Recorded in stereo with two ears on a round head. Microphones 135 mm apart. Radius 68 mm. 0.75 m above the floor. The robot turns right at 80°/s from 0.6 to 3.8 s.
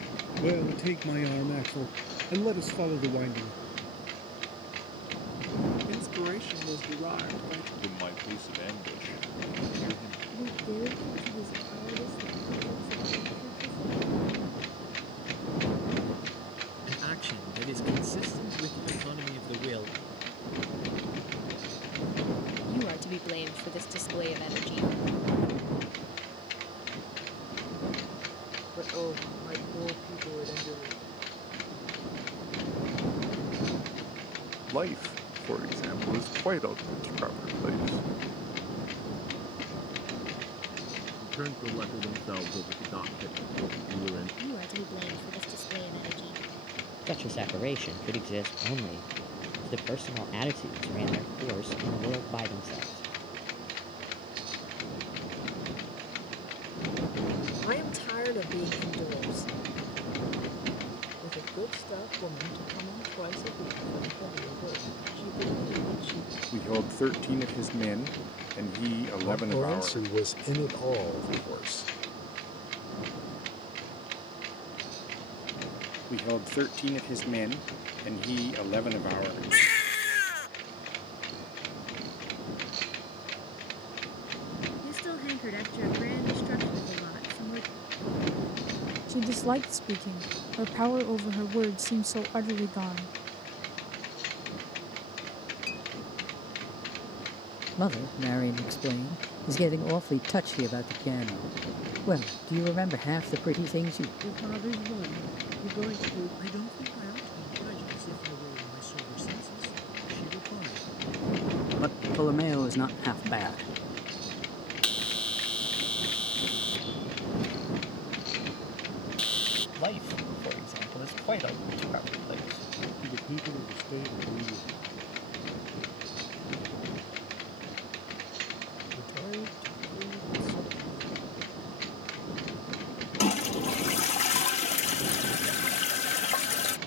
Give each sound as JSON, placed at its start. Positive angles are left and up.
{"t": 0.4, "sound": "a man speaking", "azimuth_deg": 55}
{"t": 5.9, "sound": "a woman speaking", "side_deg": -50}
{"t": 7.8, "sound": "a man speaking", "side_deg": 55}
{"t": 10.3, "sound": "a woman speaking", "side_deg": 15}
{"t": 16.9, "sound": "a man speaking", "side_deg": -45}
{"t": 18.9, "sound": "a door slam", "side_deg": 45}
{"t": 22.7, "sound": "a woman speaking", "side_deg": 45}
{"t": 28.8, "sound": "a woman speaking", "side_deg": -5}
{"t": 34.7, "sound": "a man speaking", "side_deg": -15}
{"t": 41.2, "sound": "a man speaking", "side_deg": -10}
{"t": 44.4, "sound": "a woman speaking", "side_deg": 35}
{"t": 47.1, "sound": "a man speaking", "side_deg": 5}
{"t": 57.6, "sound": "a woman speaking", "side_deg": 65}
{"t": 61.2, "sound": "a woman speaking", "side_deg": 40}
{"t": 66.5, "sound": "a man speaking", "side_deg": 15}
{"t": 69.2, "sound": "a man speaking", "side_deg": 35}
{"t": 76.1, "sound": "a man speaking", "side_deg": 60}
{"t": 79.5, "sound": "a baby crying", "side_deg": 75}
{"t": 84.8, "sound": "a woman speaking", "side_deg": 65}
{"t": 89.1, "sound": "a woman speaking", "side_deg": -20}
{"t": 95.7, "sound": "a clink", "side_deg": 70}
{"t": 97.8, "sound": "a man speaking", "side_deg": 20}
{"t": 104.2, "sound": "a woman speaking", "side_deg": -5}
{"t": 106.4, "sound": "a man speaking", "side_deg": 50}
{"t": 111.8, "sound": "a man speaking", "side_deg": 20}
{"t": 114.8, "sound": "a bell", "side_deg": 10}
{"t": 119.8, "sound": "a man speaking", "side_deg": 45}
{"t": 123.0, "sound": "a man speaking", "side_deg": 35}
{"t": 128.9, "sound": "a man speaking", "side_deg": 30}
{"t": 133.2, "sound": "a toilet flushing", "side_deg": 45}